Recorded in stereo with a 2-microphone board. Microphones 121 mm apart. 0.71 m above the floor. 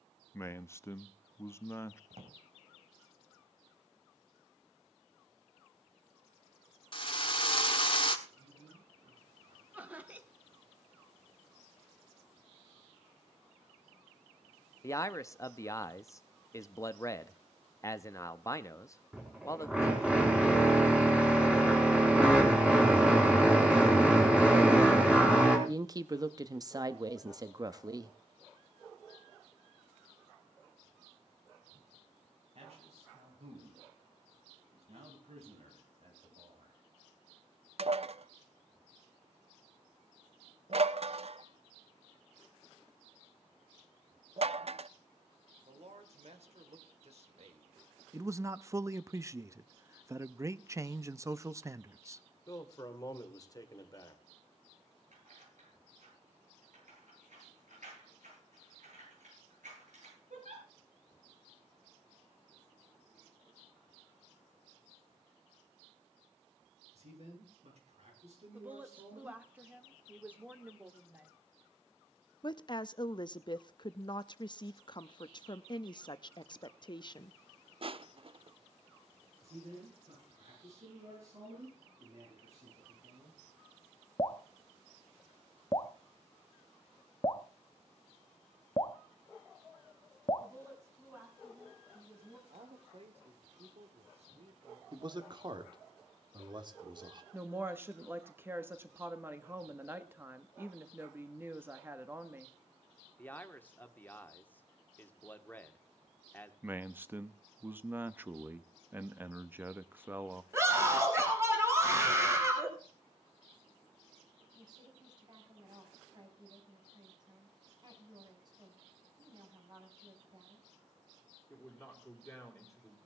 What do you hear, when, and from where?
0.3 s a man speaking: 20° left (ahead or behind), 0.5 m
2.1 s a drawer: 70° right (ahead or behind), 2.5 m
6.9 s a drill: 45° left (ahead or behind), 1.4 m
8.3 s a man speaking: 50° right (ahead or behind), 8.5 m
9.7 s laughter: 10° right (ahead or behind), 1.4 m
14.8 s a man speaking: 25° left (ahead or behind), 0.7 m
19.1 s a drill: 10° right (ahead or behind), 4 m
25.7 s a woman speaking: 30° right (ahead or behind), 0.7 m
32.5 s a man speaking: 60° right (ahead or behind), 5.5 m
37.8 s dishes clattering: 55° right (ahead or behind), 0.5 m
45.6 s a man speaking: 60° right (ahead or behind), 2.5 m
48.1 s a man speaking: 25° right (ahead or behind), 0.5 m
52.5 s a man speaking: 30° left (ahead or behind), 2.0 m
55.1 s keys jangling: 80° right, 10 m
60.3 s a giggle: 85° right, 6.5 m
66.9 s a man speaking: 65° right (ahead or behind), 9.5 m
68.5 s a woman speaking: 15° right (ahead or behind), 1.9 m
72.4 s a woman speaking: 40° left (ahead or behind), 0.6 m
77.8 s crushing: 50° right (ahead or behind), 0.6 m
79.4 s a man speaking: 65° right (ahead or behind), 9 m
84.2 s dripping: 35° left (ahead or behind), 0.7 m
90.4 s a woman speaking: 25° right (ahead or behind), 5.5 m
92.5 s a man speaking: 60° right (ahead or behind), 1.6 m
94.9 s a man speaking: 40° right (ahead or behind), 1.6 m
97.3 s a woman speaking: 20° right (ahead or behind), 1.3 m
103.2 s a man speaking: 15° left (ahead or behind), 1.5 m
106.6 s a man speaking: 15° right (ahead or behind), 0.6 m
110.5 s a scream: 25° right (ahead or behind), 4.5 m
114.5 s a woman speaking: 35° right (ahead or behind), 5.5 m
121.5 s a man speaking: 5° left (ahead or behind), 3 m